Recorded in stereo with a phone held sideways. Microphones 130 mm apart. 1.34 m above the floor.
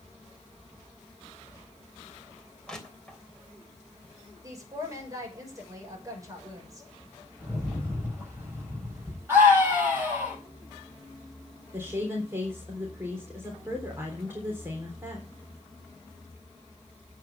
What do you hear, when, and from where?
2.7 s crushing: 5° left (ahead or behind), 3 m
4.4 s a woman speaking: 25° right (ahead or behind), 6.5 m
7.4 s a rattle: 20° right (ahead or behind), 6 m
9.3 s a scream: 20° right (ahead or behind), 9.5 m
11.7 s a woman speaking: 20° right (ahead or behind), 3.5 m